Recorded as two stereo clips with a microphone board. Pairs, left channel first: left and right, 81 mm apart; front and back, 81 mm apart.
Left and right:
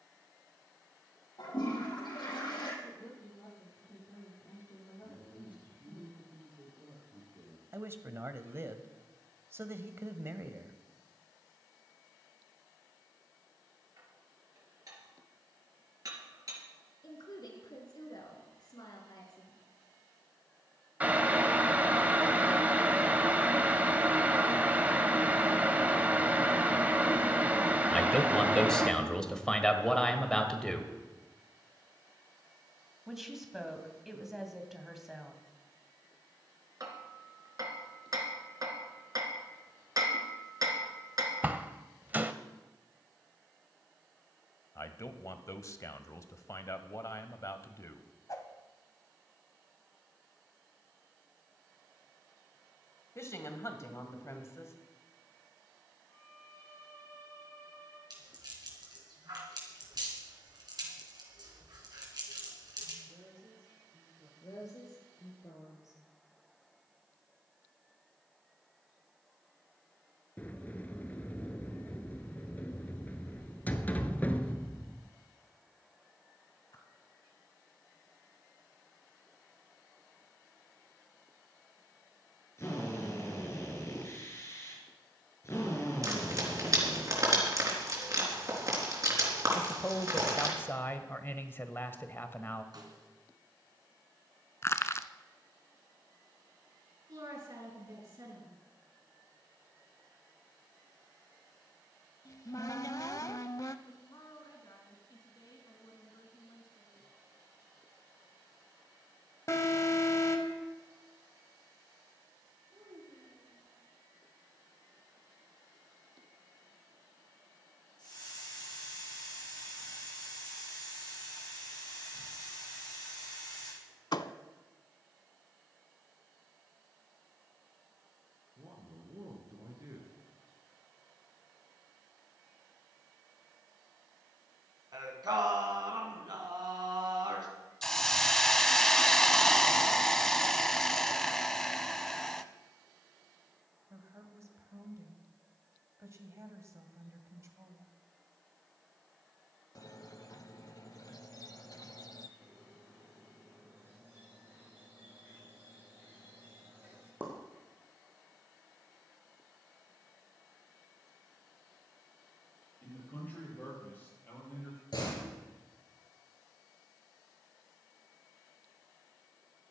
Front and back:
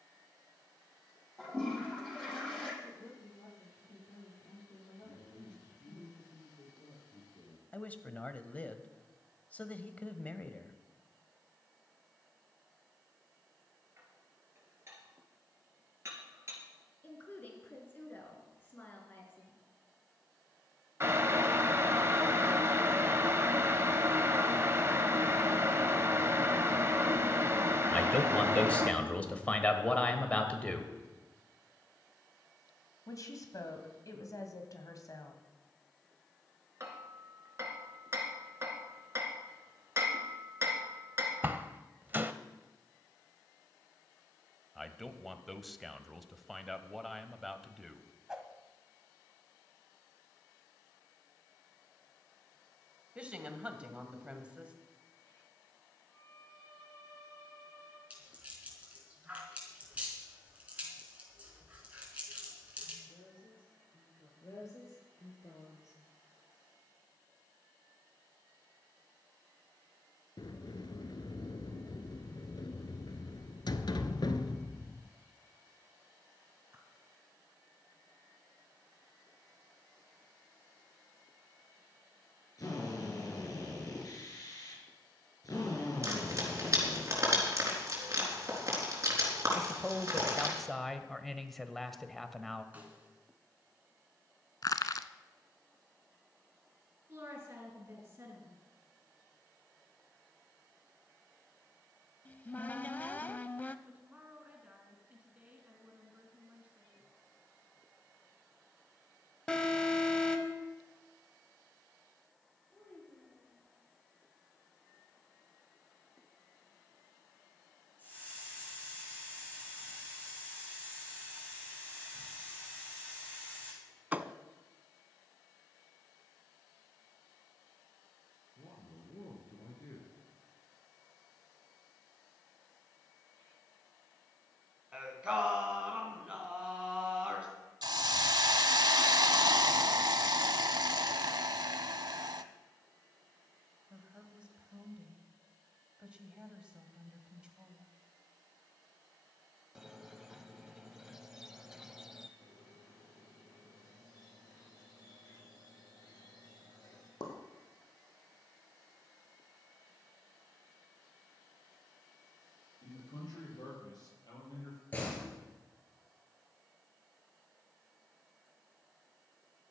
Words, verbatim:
I wish Bernard had lived, so that he could have married her. Including Prince Udo, smiled Hyacinth. I don't want those scoundrels to find out what I am about to do. When she spoke, it was as if to herself. I don't want those scoundrels to find out what I am about to do. Fishing and hunting on the premises. Roses and thorns. Roses and thorns. I suppose that outside our innings had lasted half an hour. Flora sat up in bed suddenly. Mana? Tomorrow I die, and today I remember human face. What in the world do I do? Governors! Her heart was pounding, but she had herself under control. In the country of darkness, Outlander...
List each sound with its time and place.
1.4 s a toilet flushing: 85° left, 8.5 m
2.8 s a woman speaking: 30° left, 9.5 m
5.0 s a man speaking: 20° right, 8 m
7.7 s a man speaking: 60° right, 1.1 m
14.0 s dishes clattering: 125° right, 3.5 m
17.0 s a woman speaking: 65° left, 4 m
21.0 s boiling: 150° right, 1.0 m
27.9 s a man speaking: 25° left, 1.6 m
33.1 s a woman speaking: 5° right, 2.5 m
36.8 s hammering: 125° right, 2.5 m
41.4 s a door slam: 140° right, 0.7 m
44.8 s a man speaking: 90° left, 1.1 m
48.3 s a whoosh: 100° left, 1.7 m
53.1 s a woman speaking: 115° left, 1.9 m
56.1 s a violin: 35° left, 7.5 m
58.1 s a rattle: 110° right, 4 m
63.0 s a woman speaking: 40° right, 7.5 m
64.4 s a woman speaking: 45° left, 5 m
70.4 s a sliding door: 20° left, 1.0 m
76.7 s a whoosh: 125° left, 1.9 m
82.6 s a drill: 40° left, 4 m
86.0 s frying: 130° right, 4 m
89.5 s a man speaking: 85° left, 1.1 m
92.7 s a snare drum: 115° right, 2.5 m
94.6 s crushing: 35° left, 0.7 m
97.1 s a woman speaking: 120° right, 5 m
102.2 s a cupboard door: 60° left, 0.7 m
103.8 s a woman speaking: 110° left, 3.5 m
109.5 s an alarm: 75° left, 1.5 m
112.7 s a child speaking: 70° right, 7 m
118.0 s a hiss: 65° left, 6.5 m
124.1 s a thud: 110° left, 0.6 m
128.6 s a man speaking: 45° right, 3.5 m
134.9 s singing: 105° right, 3 m
137.8 s a hiss: 170° left, 0.8 m
143.9 s a woman speaking: 110° right, 2.0 m
149.8 s a squeak: 100° left, 0.8 m
152.4 s a squeak: 30° right, 7.5 m
157.2 s a pop: 25° right, 4 m
162.8 s a man speaking: 25° left, 8 m
164.9 s a door slam: 70° left, 4.5 m